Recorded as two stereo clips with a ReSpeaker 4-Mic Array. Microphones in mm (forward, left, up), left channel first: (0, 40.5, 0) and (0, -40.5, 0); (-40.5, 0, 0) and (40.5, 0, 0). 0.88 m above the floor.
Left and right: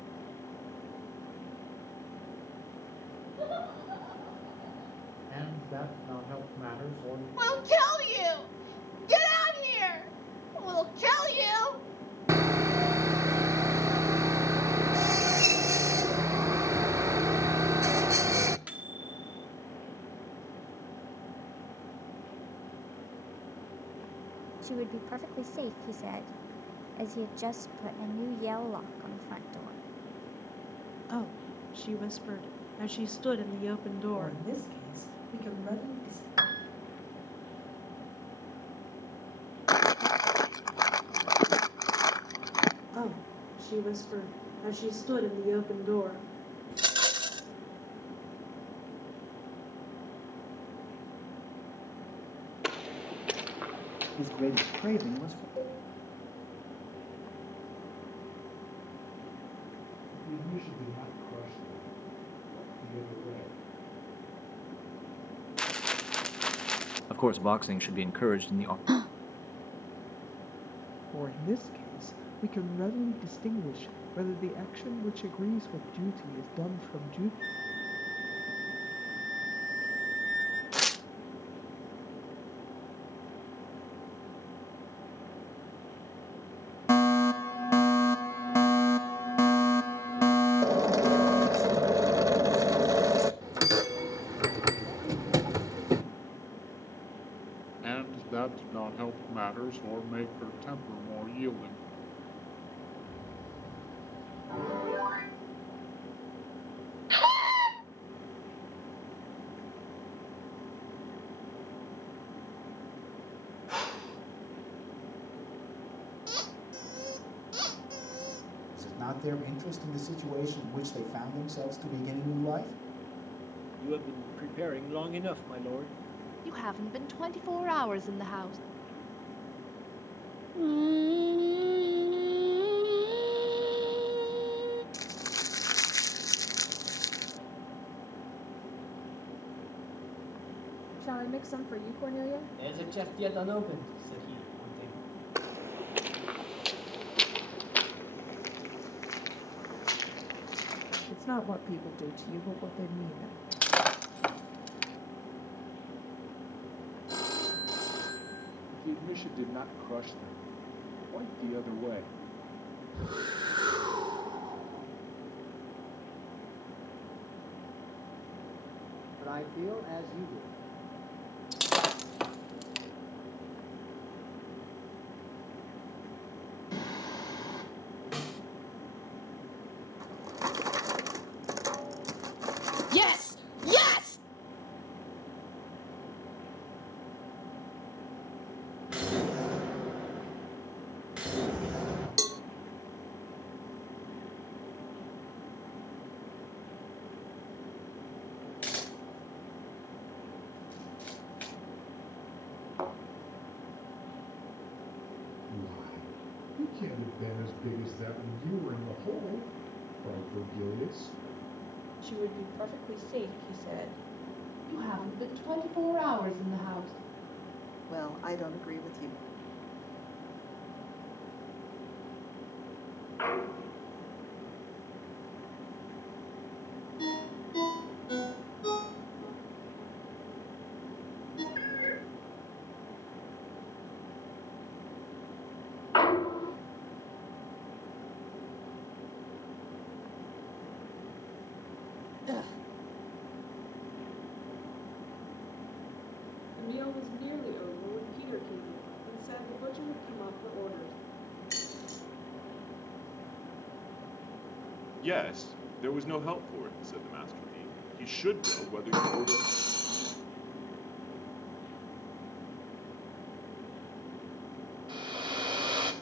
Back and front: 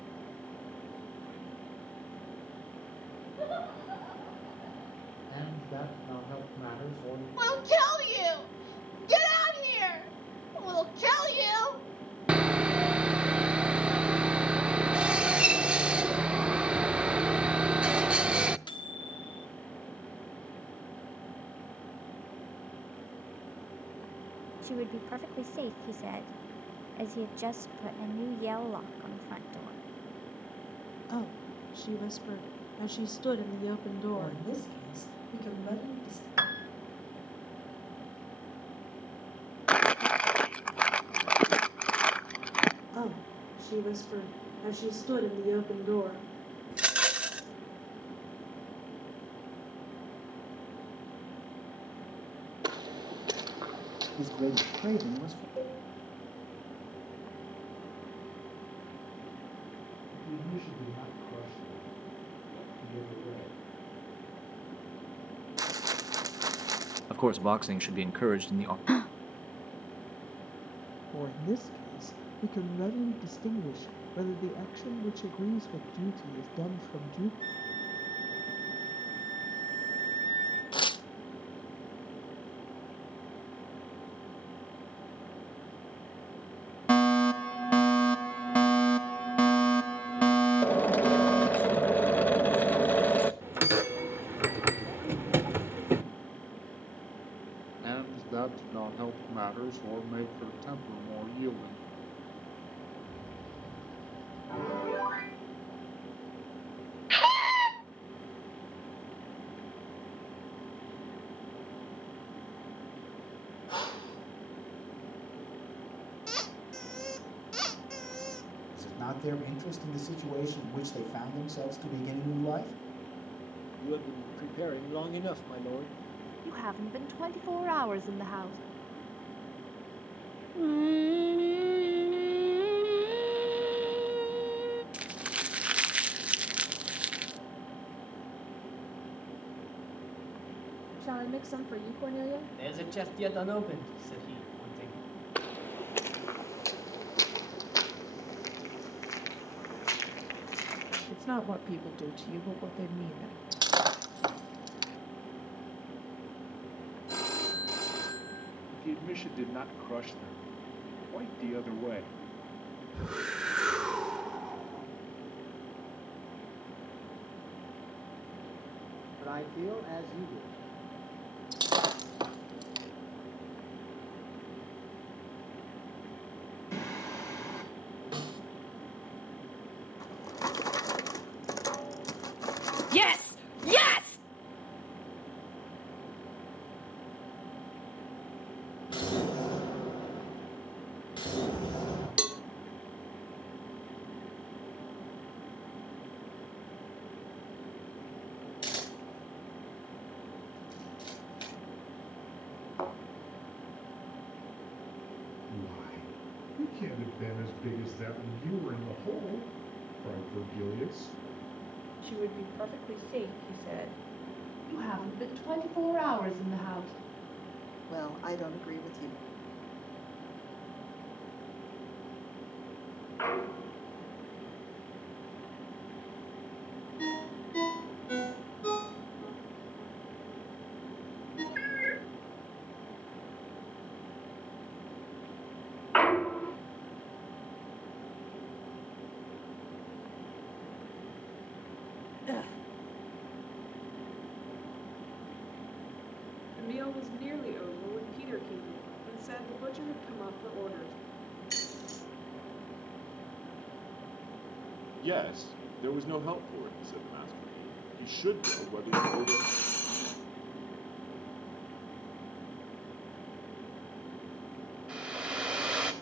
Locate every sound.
3.4 s laughter: 90° right, 5.5 m; by 5.0 s 80° right, 6.5 m
5.3 s a man speaking: 150° right, 4 m
7.4 s a shout: 140° left, 2.5 m
12.3 s sawing: 70° right, 0.5 m
18.7 s a microwave: 165° right, 1.2 m
24.6 s a woman speaking: 50° right, 0.7 m
31.1 s a woman speaking: 165° left, 1.2 m
34.1 s a woman speaking: 155° right, 6.5 m
36.4 s a piano: 50° right, 1.5 m
39.7 s crumpling: 110° left, 0.5 m
42.9 s a woman speaking: 45° right, 3 m
46.7 s a rattle: 75° right, 1.3 m
52.6 s footsteps: 5° right, 1.6 m; by 55.2 s 35° right, 2.5 m
54.2 s a man speaking: 20° left, 1.6 m
55.6 s a cowbell: 130° left, 6.5 m
60.1 s a man speaking: 145° left, 9 m
65.6 s a rattle: 15° left, 0.6 m
67.1 s a man speaking: 55° left, 0.6 m
68.9 s a gasp: 110° right, 0.7 m
71.1 s a woman speaking: 160° left, 1.0 m
77.4 s a flute: 170° right, 5 m
80.7 s tearing paper: 175° left, 0.6 m
86.9 s a fire alarm: 115° left, 1.8 m
90.6 s a drill: 120° right, 0.9 m
93.4 s a bell: 55° right, 0.8 m
97.8 s a man speaking: 15° left, 1.6 m
103.0 s a bird: 155° left, 9.5 m
104.5 s a piano: 130° right, 8 m
107.1 s a scream: 90° right, 1.5 m
113.7 s breathing: 175° right, 5 m
116.3 s a squeak: 100° right, 1.8 m
118.7 s a man speaking: 135° right, 4.5 m
123.8 s a man speaking: 155° right, 1.3 m
126.5 s a woman speaking: 15° left, 0.6 m
130.6 s singing: 70° right, 0.7 m
134.9 s crumpling: 70° left, 0.6 m
141.0 s a woman speaking: 45° left, 1.6 m
142.6 s a man speaking: 95° right, 6 m
145.3 s footsteps: 115° right, 1.2 m; by 151.0 s 130° left, 3 m
151.1 s a woman speaking: 75° left, 1.0 m
153.5 s breaking glass: 15° left, 1.3 m
157.1 s a phone ringing: 130° left, 3.5 m
158.7 s a man speaking: 100° right, 1.8 m
162.9 s a whoosh: 80° right, 1.2 m
169.2 s a man speaking: 50° right, 1.7 m
171.5 s breaking glass: 5° right, 1.7 m
176.7 s singing: 125° left, 4 m
178.1 s a snare drum: straight ahead, 2.5 m
180.0 s a drawer: 135° right, 0.7 m
182.9 s a shout: 110° left, 1.0 m
188.9 s an explosion: 170° right, 7 m
192.2 s a cowbell: 70° right, 1.0 m
198.6 s a camera shutter: 160° left, 9.5 m
202.8 s a thud: 135° right, 5 m
205.5 s a man speaking: 90° right, 7.5 m
212.0 s a woman speaking: 70° right, 4.5 m
214.7 s a woman speaking: 105° right, 6.5 m
217.9 s a woman speaking: 140° left, 1.9 m
223.2 s a clunk: 135° left, 1.0 m
227.0 s a ringtone: 110° left, 5.5 m
231.6 s a cat meowing: 105° left, 3.5 m
235.9 s a clunk: 110° left, 0.5 m
242.3 s a gasp: 115° right, 1.7 m
246.6 s a woman speaking: 95° left, 2.5 m
251.5 s keys jangling: 140° left, 8.5 m
255.0 s a man speaking: 5° left, 1.6 m
258.4 s a clunk: 115° right, 3.5 m
264.9 s a hair dryer: 75° right, 3.5 m